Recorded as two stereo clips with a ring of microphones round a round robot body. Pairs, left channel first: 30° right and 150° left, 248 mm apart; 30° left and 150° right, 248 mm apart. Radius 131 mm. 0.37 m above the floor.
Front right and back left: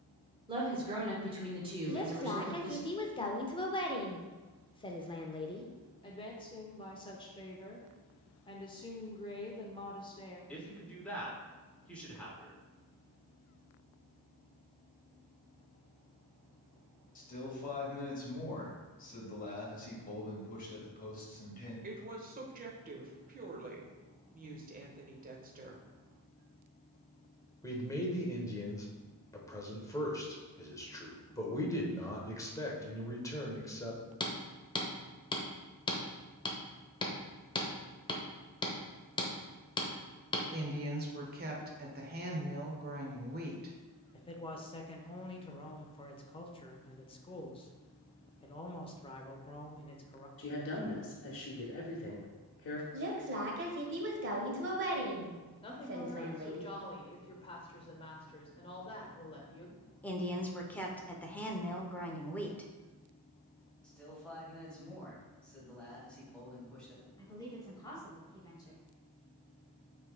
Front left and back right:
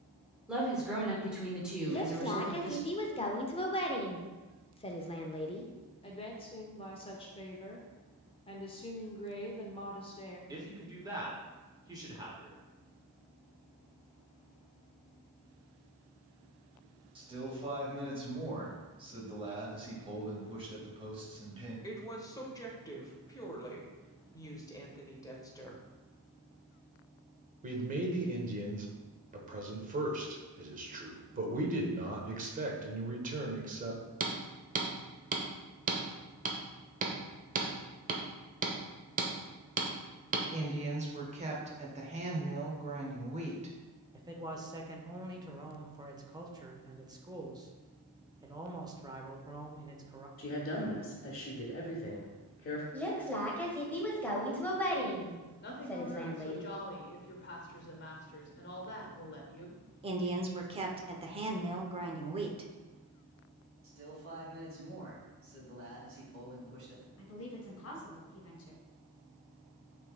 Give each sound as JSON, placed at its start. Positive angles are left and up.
{"t": 0.5, "sound": "a woman speaking", "azimuth_deg": 130, "distance_m": 1.3}
{"t": 1.9, "sound": "a woman speaking", "azimuth_deg": 5, "distance_m": 0.8}
{"t": 6.0, "sound": "a woman speaking", "azimuth_deg": 5, "distance_m": 0.9}
{"t": 10.5, "sound": "a man speaking", "azimuth_deg": -105, "distance_m": 1.4}
{"t": 17.1, "sound": "a man speaking", "azimuth_deg": -85, "distance_m": 1.9}
{"t": 21.8, "sound": "a woman speaking", "azimuth_deg": 100, "distance_m": 1.2}
{"t": 27.6, "sound": "a man speaking", "azimuth_deg": -105, "distance_m": 1.2}
{"t": 34.2, "sound": "hammering", "azimuth_deg": -100, "distance_m": 0.9}
{"t": 40.5, "sound": "a woman speaking", "azimuth_deg": 165, "distance_m": 1.3}
{"t": 44.1, "sound": "a man speaking", "azimuth_deg": -85, "distance_m": 0.9}
{"t": 50.4, "sound": "a woman speaking", "azimuth_deg": -10, "distance_m": 1.1}
{"t": 52.9, "sound": "a woman speaking", "azimuth_deg": 115, "distance_m": 1.5}
{"t": 55.6, "sound": "a woman speaking", "azimuth_deg": 25, "distance_m": 1.4}
{"t": 60.0, "sound": "a woman speaking", "azimuth_deg": -110, "distance_m": 0.9}
{"t": 63.8, "sound": "a man speaking", "azimuth_deg": -115, "distance_m": 2.5}
{"t": 67.2, "sound": "a woman speaking", "azimuth_deg": 45, "distance_m": 1.6}